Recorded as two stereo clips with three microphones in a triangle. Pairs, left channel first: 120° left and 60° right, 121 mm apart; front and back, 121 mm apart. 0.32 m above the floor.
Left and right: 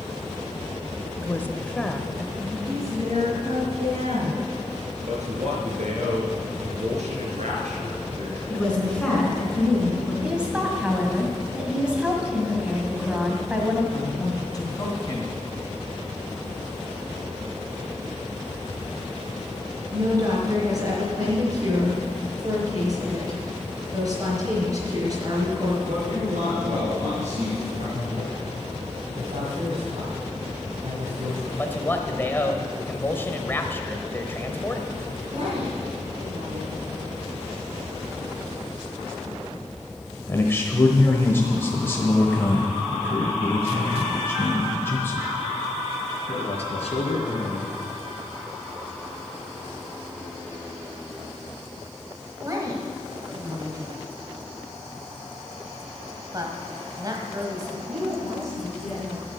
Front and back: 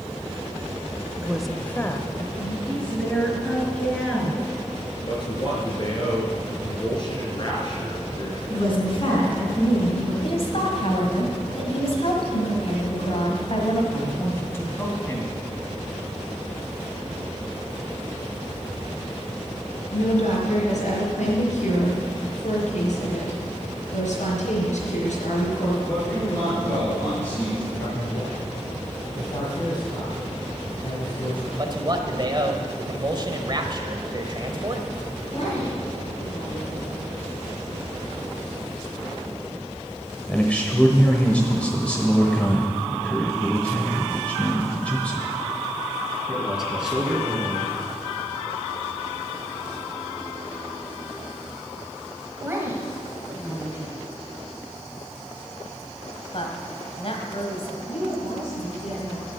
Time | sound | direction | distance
1.2 | a woman speaking | 130° left | 0.8 m
2.7 | a woman speaking | 80° right | 5 m
5.1 | a man speaking | 50° right | 4.5 m
8.5 | a woman speaking | 40° left | 4 m
10.2 | a woman speaking | 20° left | 2.5 m
13.9 | a man speaking | 70° left | 3 m
19.9 | a woman speaking | straight ahead | 4 m
25.8 | a man speaking | 65° right | 5.5 m
27.9 | a man speaking | 45° right | 2.5 m
31.6 | a man speaking | straight behind | 1.4 m
35.3 | a woman speaking | 25° right | 6 m
40.3 | a man speaking | 70° left | 1.2 m
46.3 | a man speaking | 95° left | 3 m
52.4 | a woman speaking | 115° right | 2 m
56.3 | a woman speaking | 10° right | 1.8 m
57.9 | a woman speaking | 40° right | 5.5 m